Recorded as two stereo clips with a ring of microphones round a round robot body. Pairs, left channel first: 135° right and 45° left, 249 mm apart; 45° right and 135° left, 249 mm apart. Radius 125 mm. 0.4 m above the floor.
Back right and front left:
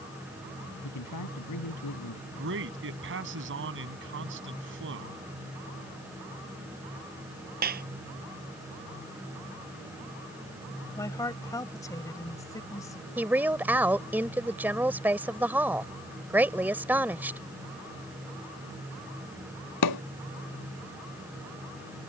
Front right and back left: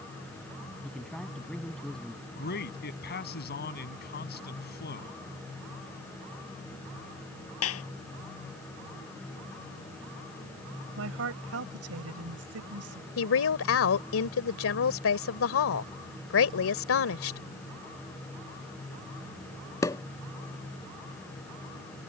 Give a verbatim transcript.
You can try to bring into it. Great! It passes on in constant flow. My heart palpitated in the thickness of... He reeled out into the general space of the hall, greatly astonished.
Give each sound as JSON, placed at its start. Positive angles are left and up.
{"t": 0.8, "sound": "a man speaking", "azimuth_deg": -135}
{"t": 2.3, "sound": "a man speaking", "azimuth_deg": 5}
{"t": 7.6, "sound": "a clap", "azimuth_deg": -10}
{"t": 11.0, "sound": "a woman speaking", "azimuth_deg": 150}
{"t": 13.2, "sound": "a woman speaking", "azimuth_deg": -35}
{"t": 19.8, "sound": "a pop", "azimuth_deg": -125}